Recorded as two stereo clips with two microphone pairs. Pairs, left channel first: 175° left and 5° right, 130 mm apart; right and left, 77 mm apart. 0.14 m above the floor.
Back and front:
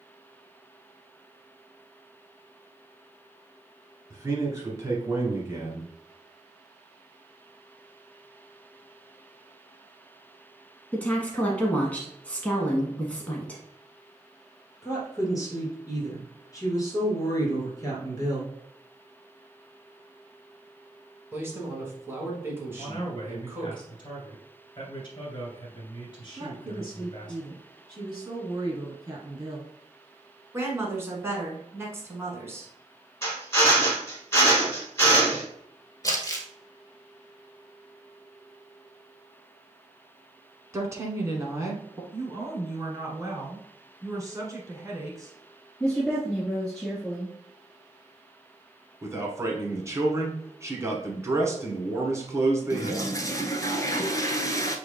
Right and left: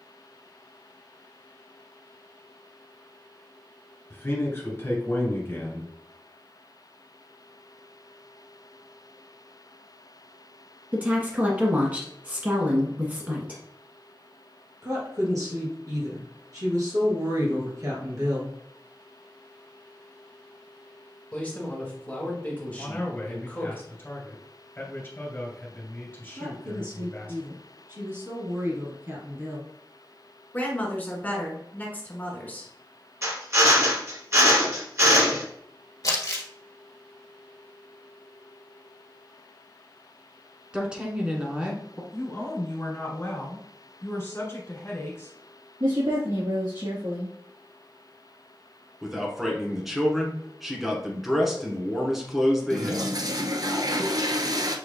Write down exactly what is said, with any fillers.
The phoenix would take wing again. The tax collector watched, scowling with spite. Trot couldn't sleep either. She was so worried over Captain Bill. Placed them on a floured baking sheet. On our way, we passed the target, at which Uggug had been made to shoot the risky basket. She was so worried over Captain Bill. Grandmothers are better next to mothers. D'Artagnan and I... You own you are not well. You are subject to headaches. Mister Bethany rose cheerfully. Without frightening the children, she got them dressed in the warmest clothes they had.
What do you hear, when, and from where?
4.1 s a man speaking: 55° right, 1.6 m
10.9 s a woman speaking: 120° left, 1.1 m
14.8 s a woman speaking: 120° left, 1.9 m
21.3 s a man speaking: 50° right, 1.5 m
22.8 s a man speaking: 140° right, 1.9 m
26.4 s a woman speaking: 45° left, 1.8 m
30.5 s a woman speaking: 50° right, 1.3 m
33.2 s a drill: 120° left, 2.5 m
36.0 s crumpling: 125° right, 1.3 m
40.7 s a woman speaking: 25° left, 1.1 m
42.1 s a woman speaking: 55° right, 1.9 m
45.8 s a woman speaking: 95° left, 1.9 m
49.0 s a man speaking: 5° left, 1.1 m
52.7 s a toilet flushing: 115° left, 0.6 m